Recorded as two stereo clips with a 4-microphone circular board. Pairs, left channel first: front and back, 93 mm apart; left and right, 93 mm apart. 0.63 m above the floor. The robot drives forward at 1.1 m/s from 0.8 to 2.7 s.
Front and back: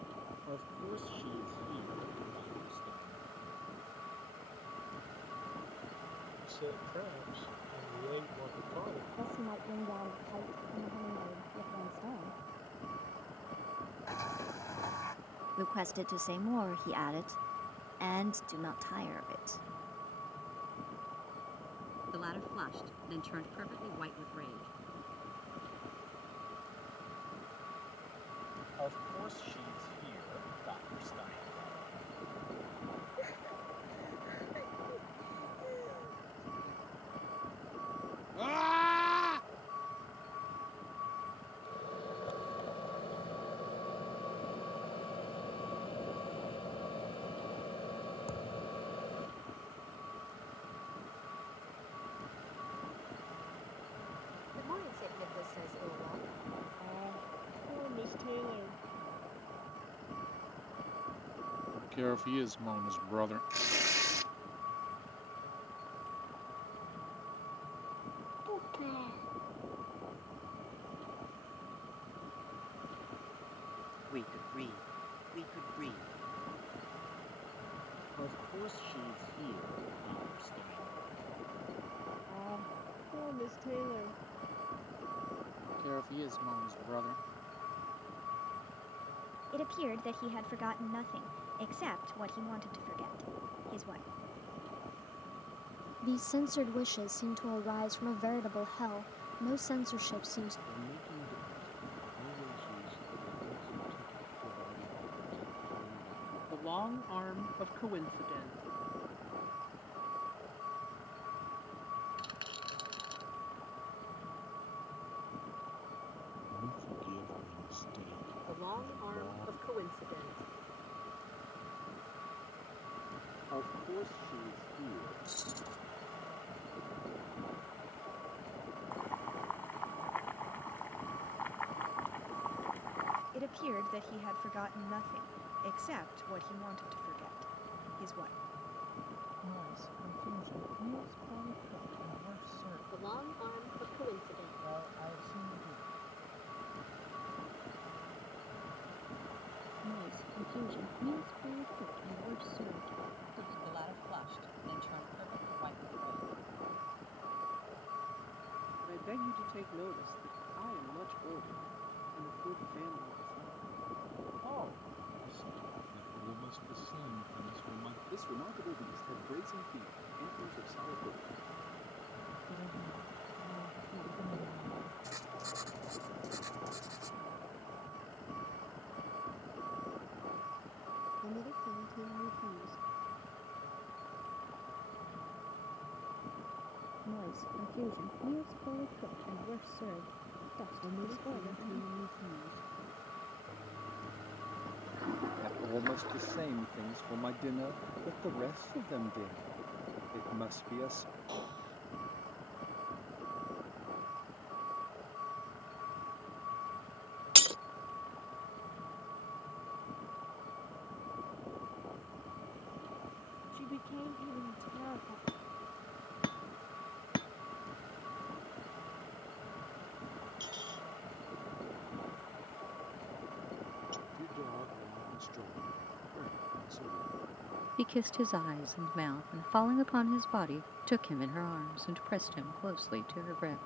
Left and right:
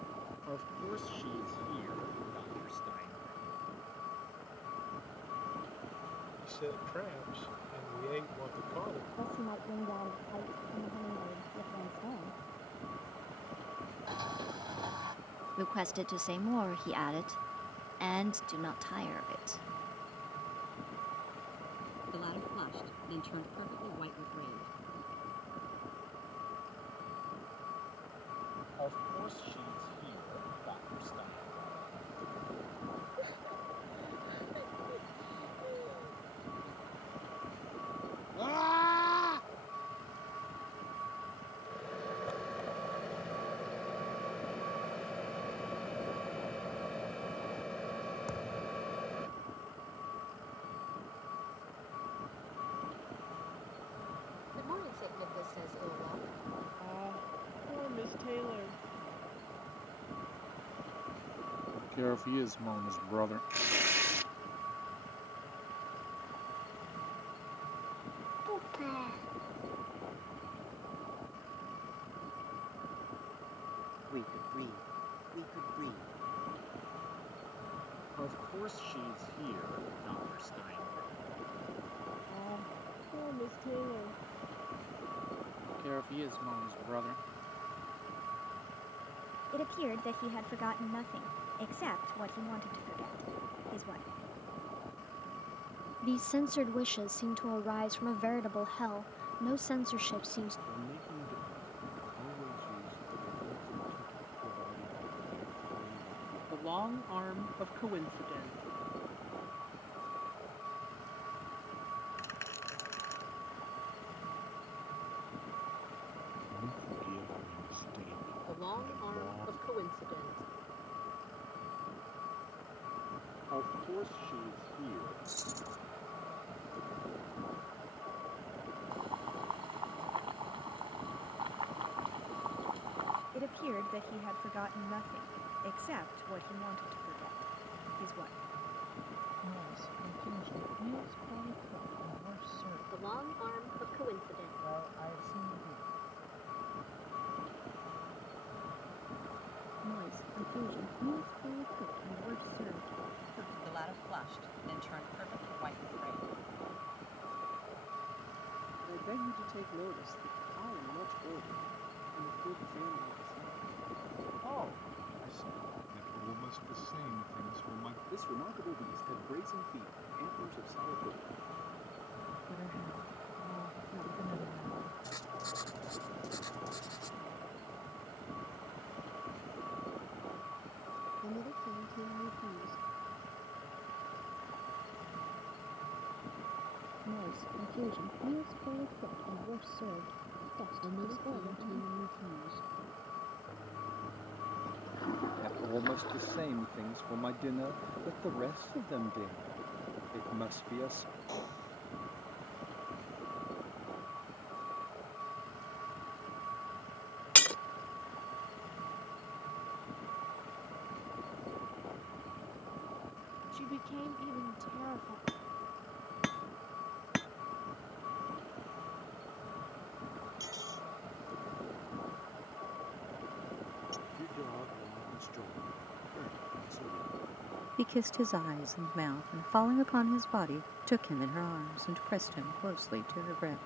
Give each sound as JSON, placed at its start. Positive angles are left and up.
{"t": 0.5, "sound": "a man speaking", "azimuth_deg": 175}
{"t": 6.4, "sound": "a man speaking", "azimuth_deg": 170}
{"t": 9.2, "sound": "a woman speaking", "azimuth_deg": 130}
{"t": 14.1, "sound": "a sliding door", "azimuth_deg": -55}
{"t": 15.6, "sound": "a woman speaking", "azimuth_deg": -155}
{"t": 22.1, "sound": "a woman speaking", "azimuth_deg": 95}
{"t": 28.8, "sound": "a man speaking", "azimuth_deg": 85}
{"t": 33.2, "sound": "laughter", "azimuth_deg": -55}
{"t": 38.4, "sound": "a scream", "azimuth_deg": 80}
{"t": 41.6, "sound": "a microwave", "azimuth_deg": 10}
{"t": 48.3, "sound": "a thud", "azimuth_deg": 5}
{"t": 54.6, "sound": "a woman speaking", "azimuth_deg": -130}
{"t": 56.8, "sound": "a woman speaking", "azimuth_deg": -165}
{"t": 61.7, "sound": "a man speaking", "azimuth_deg": 90}
{"t": 63.5, "sound": "tearing paper", "azimuth_deg": -140}
{"t": 68.5, "sound": "a child speaking", "azimuth_deg": 0}
{"t": 74.1, "sound": "a man speaking", "azimuth_deg": -85}
{"t": 78.2, "sound": "a man speaking", "azimuth_deg": 0}
{"t": 82.3, "sound": "a woman speaking", "azimuth_deg": 90}
{"t": 85.6, "sound": "a man speaking", "azimuth_deg": -25}
{"t": 89.5, "sound": "a woman speaking", "azimuth_deg": 120}
{"t": 96.0, "sound": "a woman speaking", "azimuth_deg": 15}
{"t": 100.7, "sound": "a man speaking", "azimuth_deg": -25}
{"t": 106.5, "sound": "a woman speaking", "azimuth_deg": -45}
{"t": 112.2, "sound": "a rattle", "azimuth_deg": 150}
{"t": 116.5, "sound": "a man speaking", "azimuth_deg": -15}
{"t": 118.5, "sound": "a woman speaking", "azimuth_deg": 125}
{"t": 123.5, "sound": "a man speaking", "azimuth_deg": -15}
{"t": 125.2, "sound": "keys jangling", "azimuth_deg": -40}
{"t": 128.9, "sound": "boiling", "azimuth_deg": -70}
{"t": 133.3, "sound": "a woman speaking", "azimuth_deg": -115}
{"t": 139.4, "sound": "a woman speaking", "azimuth_deg": -125}
{"t": 142.9, "sound": "a woman speaking", "azimuth_deg": 20}
{"t": 144.6, "sound": "a man speaking", "azimuth_deg": 145}
{"t": 149.8, "sound": "a woman speaking", "azimuth_deg": -155}
{"t": 153.7, "sound": "a woman speaking", "azimuth_deg": 180}
{"t": 158.8, "sound": "a woman speaking", "azimuth_deg": -115}
{"t": 164.4, "sound": "a man speaking", "azimuth_deg": -175}
{"t": 165.9, "sound": "a man speaking", "azimuth_deg": 170}
{"t": 168.1, "sound": "a man speaking", "azimuth_deg": -140}
{"t": 172.5, "sound": "a woman speaking", "azimuth_deg": 20}
{"t": 175.0, "sound": "writing", "azimuth_deg": 130}
{"t": 181.2, "sound": "a woman speaking", "azimuth_deg": 55}
{"t": 187.1, "sound": "a woman speaking", "azimuth_deg": -60}
{"t": 190.8, "sound": "a woman speaking", "azimuth_deg": -115}
{"t": 193.5, "sound": "a toilet flushing", "azimuth_deg": 130}
{"t": 195.4, "sound": "a man speaking", "azimuth_deg": -135}
{"t": 201.3, "sound": "a gunshot", "azimuth_deg": 140}
{"t": 207.3, "sound": "breaking glass", "azimuth_deg": 165}
{"t": 213.5, "sound": "a woman speaking", "azimuth_deg": 0}
{"t": 215.3, "sound": "hammering", "azimuth_deg": 0}
{"t": 220.4, "sound": "cutlery clinking", "azimuth_deg": -140}
{"t": 224.1, "sound": "a man speaking", "azimuth_deg": 145}
{"t": 227.8, "sound": "a woman speaking", "azimuth_deg": -120}